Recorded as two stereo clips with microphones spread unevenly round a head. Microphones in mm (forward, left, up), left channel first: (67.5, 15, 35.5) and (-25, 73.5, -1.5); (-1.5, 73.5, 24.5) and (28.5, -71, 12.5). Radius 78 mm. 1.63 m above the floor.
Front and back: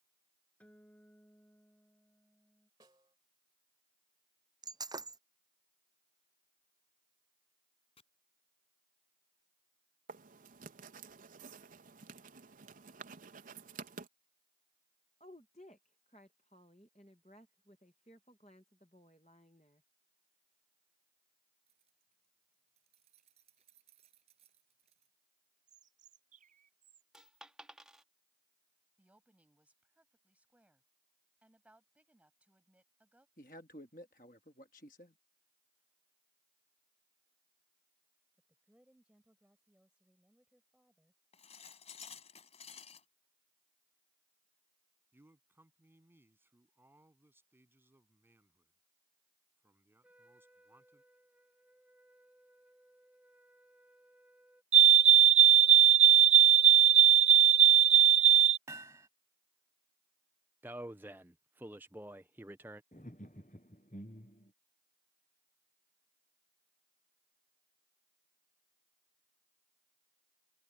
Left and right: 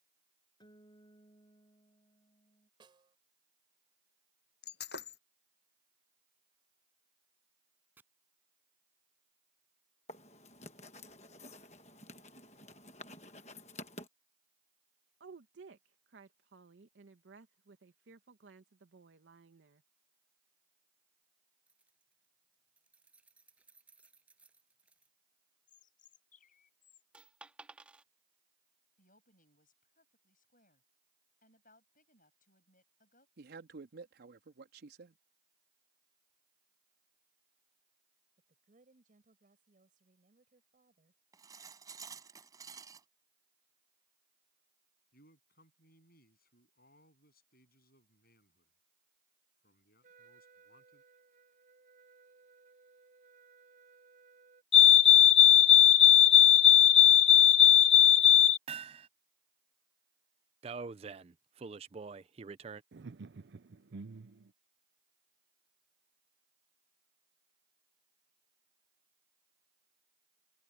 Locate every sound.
0.6 s a guitar: 40° left
2.8 s a snare drum: 145° right
4.6 s breaking glass: 90° left
8.0 s chopping: straight ahead
10.1 s writing: 150° left
15.2 s a woman speaking: 85° right
21.7 s keys jangling: 160° right
25.7 s a bird: 145° left
27.1 s a dropped coin: 5° left
29.0 s a woman speaking: 65° left
33.4 s a man speaking: 60° right
38.4 s a woman speaking: 125° right
41.3 s dishes clattering: 10° right
45.1 s a man speaking: 75° left
50.0 s a trumpet: 120° right
54.7 s a fire alarm: 160° left
58.7 s hammering: 135° right
60.6 s a man speaking: 135° right
62.9 s laughter: 80° right